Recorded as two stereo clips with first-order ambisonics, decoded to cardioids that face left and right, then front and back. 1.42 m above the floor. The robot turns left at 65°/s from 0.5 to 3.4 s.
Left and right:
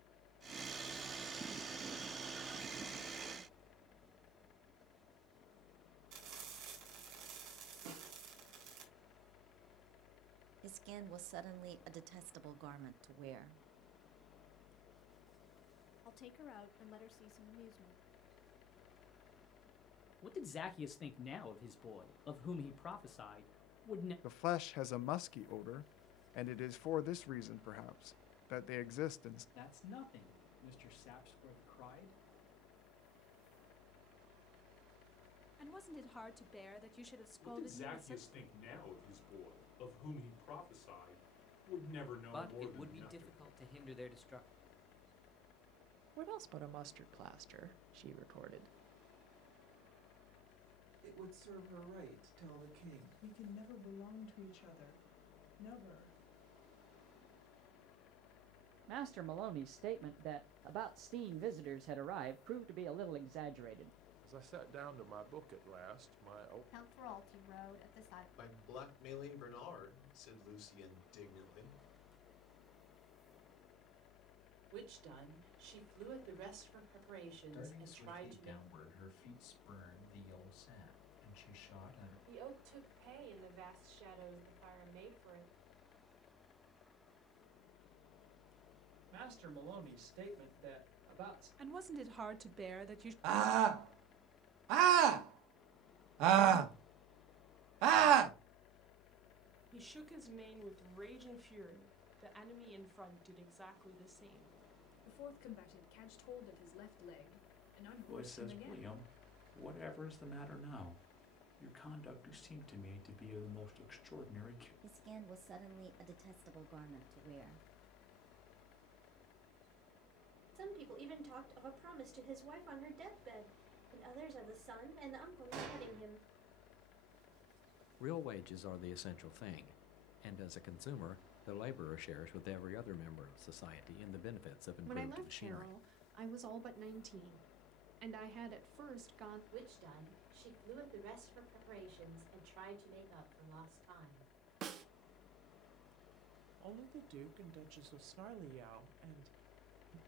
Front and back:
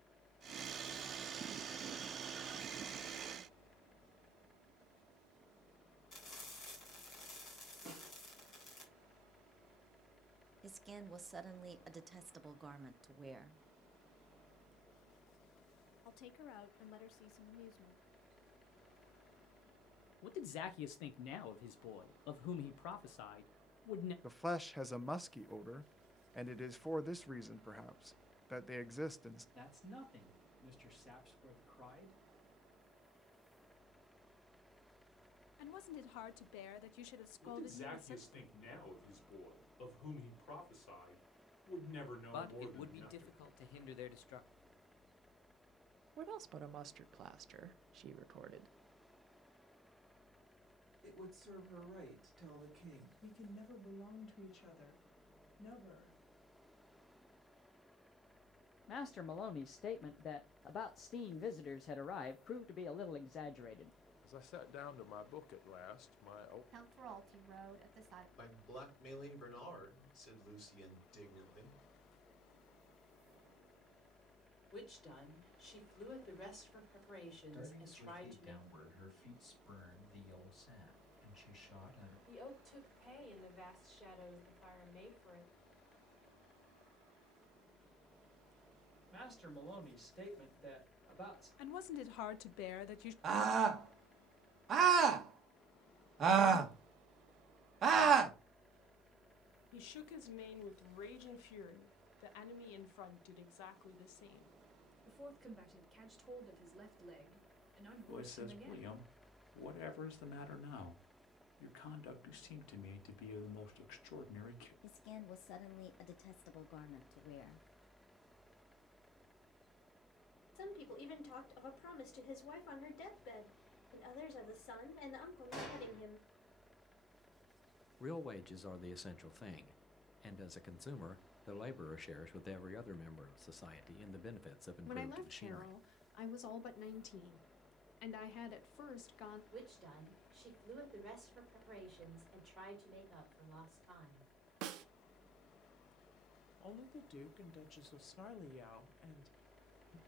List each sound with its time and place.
6.1 s frying: 60° right, 3.5 m
7.8 s a snare drum: 90° right, 5 m
10.6 s a woman speaking: 100° right, 0.7 m
16.1 s a woman speaking: 35° left, 0.7 m
20.2 s a man speaking: 25° left, 0.7 m
24.2 s a man speaking: 85° left, 0.5 m
29.6 s a man speaking: 75° left, 2.5 m
35.6 s a woman speaking: 5° left, 0.8 m
37.4 s a man speaking: 50° left, 3.5 m
42.3 s a man speaking: 5° left, 1.1 m
46.2 s a woman speaking: 125° right, 0.7 m
51.0 s a woman speaking: 90° right, 4 m
53.2 s a woman speaking: 60° left, 2.5 m
58.9 s a man speaking: 60° right, 0.7 m
64.2 s a man speaking: 40° right, 0.9 m
66.7 s a woman speaking: 115° left, 1.8 m
68.4 s a man speaking: 55° left, 4.5 m
74.7 s a woman speaking: 70° right, 3.5 m
77.5 s a man speaking: 70° left, 4.5 m
82.3 s a woman speaking: 75° right, 4.5 m
89.1 s a man speaking: 85° right, 4.5 m
91.6 s a woman speaking: 25° right, 0.8 m
93.2 s a scream: 115° right, 1.5 m
99.7 s a woman speaking: 5° right, 1.3 m
105.0 s a woman speaking: 95° left, 2.5 m
108.1 s a man speaking: 10° left, 2 m
114.8 s a woman speaking: 25° right, 0.7 m
120.5 s a woman speaking: 35° right, 2.5 m
125.5 s a gunshot: 65° right, 4 m
128.0 s a man speaking: 75° left, 0.7 m
134.8 s a woman speaking: 40° right, 1.3 m
139.5 s a woman speaking: 100° right, 5.5 m
144.6 s a snare drum: 140° right, 1.0 m
146.6 s a woman speaking: 60° right, 1.1 m